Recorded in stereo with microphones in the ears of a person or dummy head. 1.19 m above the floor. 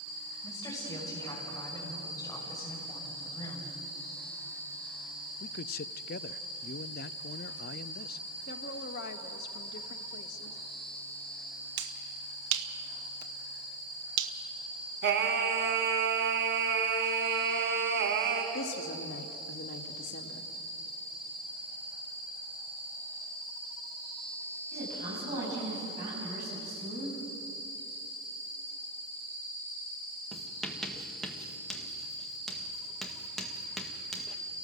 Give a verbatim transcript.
Mister Skeelty had a private enclosed office in a corner of the room. We could sit together, you in that corner, I in this. Several arrivals from different places. This was on the night of the ninth of December. Is it possible I can have forgotten her so soon?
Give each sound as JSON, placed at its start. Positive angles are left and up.
{"t": 0.4, "sound": "a woman speaking", "side_deg": 15, "distance_m": 6.0}
{"t": 5.4, "sound": "a man speaking", "side_deg": 50, "distance_m": 0.5}
{"t": 8.5, "sound": "a woman speaking", "side_deg": 60, "distance_m": 1.6}
{"t": 11.8, "sound": "a finger snap", "side_deg": -65, "distance_m": 1.8}
{"t": 15.0, "sound": "singing", "side_deg": -60, "distance_m": 2.0}
{"t": 18.5, "sound": "a woman speaking", "side_deg": 75, "distance_m": 2.0}
{"t": 24.7, "sound": "a woman speaking", "side_deg": -45, "distance_m": 9.0}
{"t": 30.3, "sound": "writing", "side_deg": 0, "distance_m": 1.7}